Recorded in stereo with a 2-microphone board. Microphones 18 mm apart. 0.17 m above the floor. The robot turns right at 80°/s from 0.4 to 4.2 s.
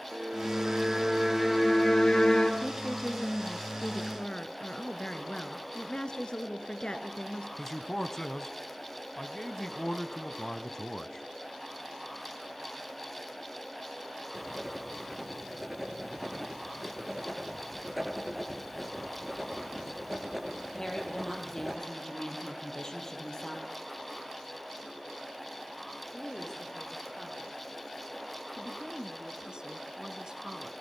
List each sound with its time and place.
0.1 s a violin: 90° right, 3 m; by 2.5 s 75° left, 3 m
2.6 s a woman speaking: 35° right, 1.9 m; by 7.5 s 95° left, 1.9 m
7.6 s a man speaking: 25° left (ahead or behind), 1.2 m
14.3 s writing: 10° right (ahead or behind), 2.5 m
20.8 s a woman speaking: 35° left (ahead or behind), 5 m
26.1 s a woman speaking: 40° left (ahead or behind), 7 m
28.6 s a woman speaking: 45° right (ahead or behind), 2 m